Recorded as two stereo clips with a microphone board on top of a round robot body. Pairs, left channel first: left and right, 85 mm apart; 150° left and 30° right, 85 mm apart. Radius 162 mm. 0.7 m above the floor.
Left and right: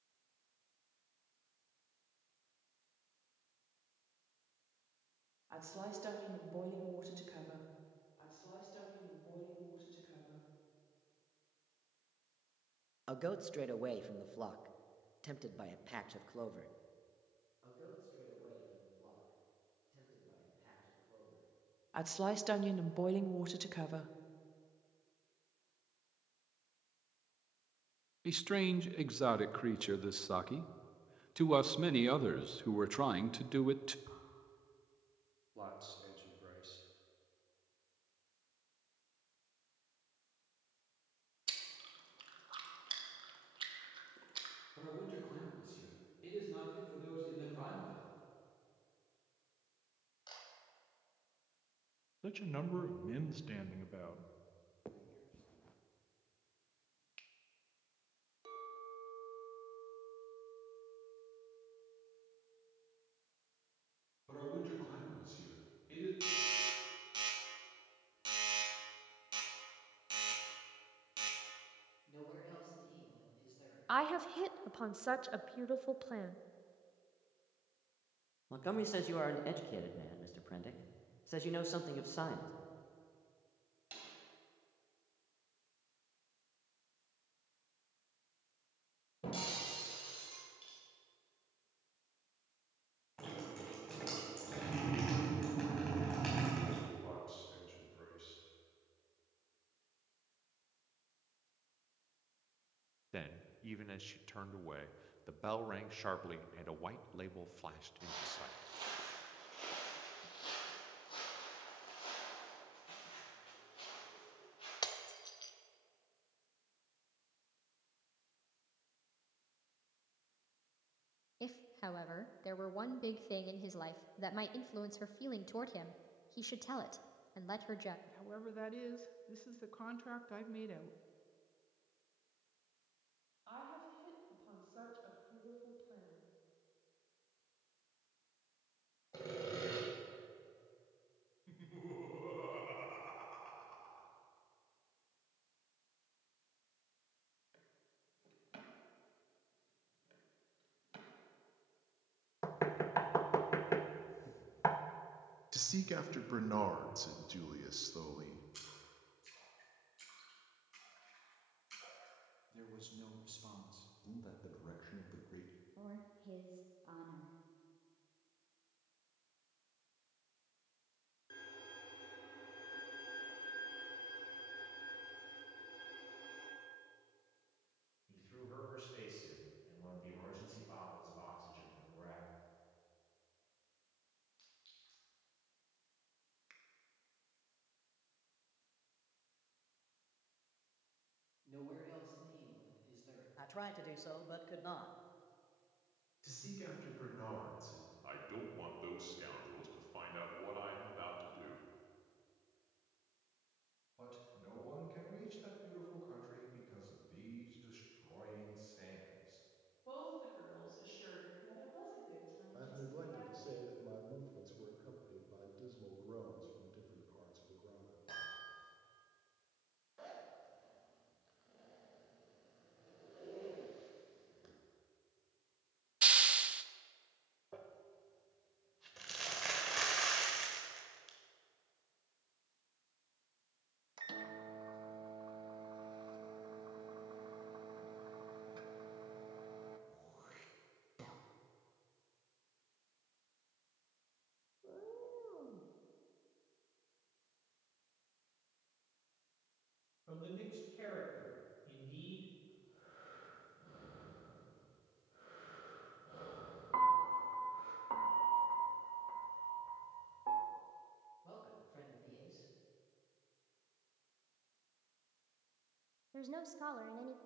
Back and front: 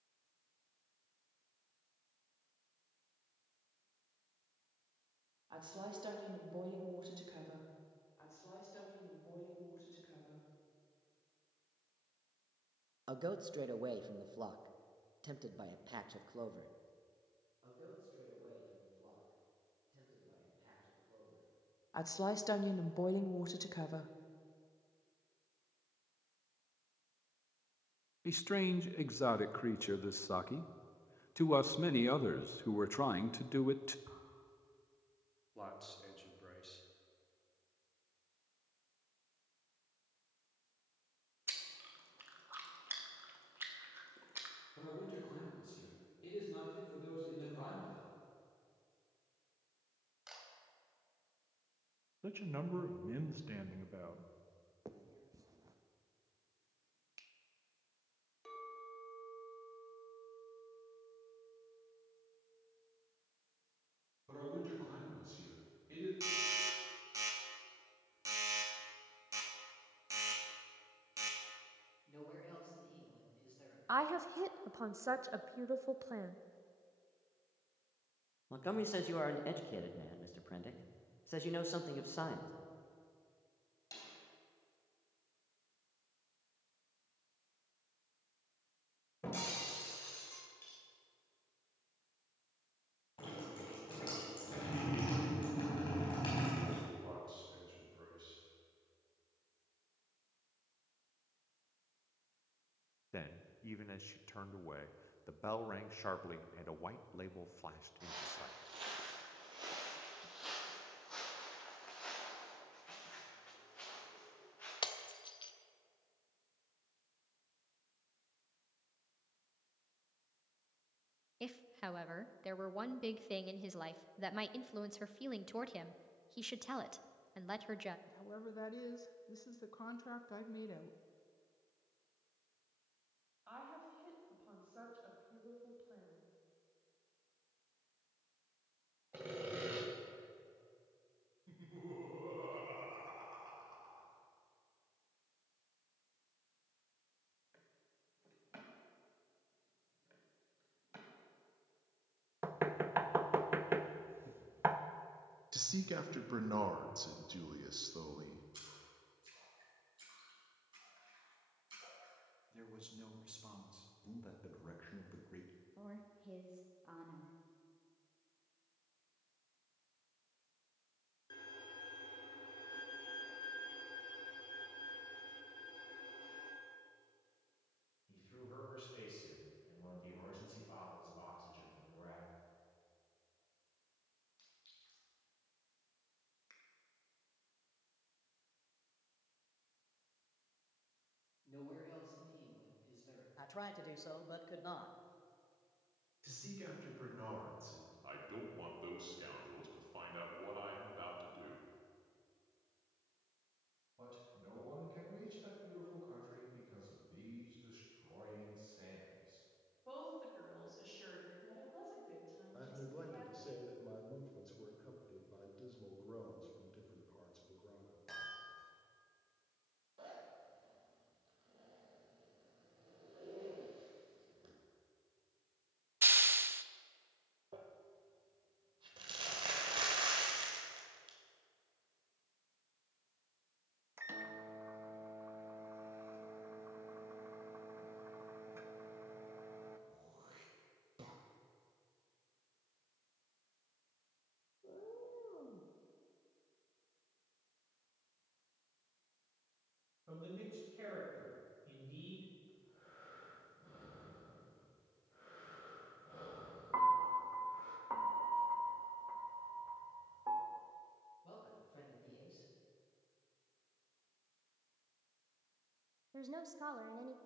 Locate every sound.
5.5 s a woman speaking: 35° right, 2 m
8.2 s a woman speaking: 95° left, 4 m
13.1 s a man speaking: 10° right, 0.7 m
17.6 s a man speaking: 35° right, 3.5 m
21.9 s a woman speaking: 175° right, 0.7 m
28.2 s a man speaking: 165° right, 0.5 m
34.1 s a whoosh: 85° right, 2.5 m
35.5 s a man speaking: 120° right, 1.6 m
41.5 s chewing: 90° right, 1.5 m
44.8 s a man speaking: 165° left, 3 m
50.3 s a camera shutter: 55° left, 1.6 m
52.2 s a man speaking: 5° left, 1.0 m
54.9 s a finger snap: 15° left, 0.7 m
58.5 s a clink: 125° right, 1.6 m
64.3 s a man speaking: 20° left, 4.5 m
66.2 s a doorbell: 75° right, 2.0 m
72.1 s a man speaking: 80° left, 4 m
73.9 s a woman speaking: 15° right, 0.7 m
78.5 s a man speaking: 120° left, 1.1 m
83.9 s a snare drum: 160° right, 2.5 m
89.2 s breaking glass: 90° left, 2.5 m
93.2 s dripping: 175° left, 5 m
97.0 s a man speaking: 5° left, 4 m
103.1 s a man speaking: straight behind, 0.7 m
108.0 s footsteps: 65° right, 1.6 m; by 114.7 s 85° left, 5 m
114.8 s breaking glass: 125° left, 0.6 m
121.4 s a woman speaking: 55° left, 0.6 m
128.1 s a woman speaking: 160° left, 0.7 m
133.5 s a woman speaking: 95° right, 2.5 m
139.1 s sawing: 40° left, 2.0 m
141.5 s laughter: 10° left, 3.5 m
147.5 s a drawer: 90° right, 1.2 m
152.4 s knocking: 35° left, 0.6 m
155.5 s a man speaking: 55° right, 1.0 m
158.5 s a splash: straight ahead, 5 m
162.5 s a man speaking: 110° right, 1.5 m
164.0 s a man speaking: 90° left, 1.2 m
165.8 s a woman speaking: 105° right, 0.9 m
171.3 s a violin: 120° left, 2.0 m
178.1 s a man speaking: 145° left, 5 m
184.4 s a clink: 115° left, 4.5 m
186.5 s a finger snap: 170° right, 1.8 m
191.4 s a man speaking: 165° right, 2.5 m
193.4 s a man speaking: 125° left, 1.1 m
196.2 s a man speaking: 35° left, 3.5 m
198.0 s a man speaking: 55° right, 2 m
204.0 s a man speaking: 5° left, 4.5 m
209.8 s a woman speaking: 60° left, 4.5 m
212.5 s a man speaking: 125° right, 2 m
218.1 s a chime: 65° left, 3.5 m
220.0 s a zipper: 5° right, 1.9 m
226.0 s a hiss: 35° right, 0.6 m
227.5 s crumpling: straight ahead, 0.9 m
234.0 s a microwave: 85° right, 0.9 m
239.9 s throat clearing: straight ahead, 0.7 m
244.6 s a cat meowing: 170° left, 0.5 m
250.1 s a man speaking: 30° left, 4 m
252.5 s breathing: 95° left, 5 m
256.7 s a piano: 90° right, 1.0 m
261.2 s a woman speaking: 140° left, 4.5 m
266.1 s a woman speaking: 60° right, 0.8 m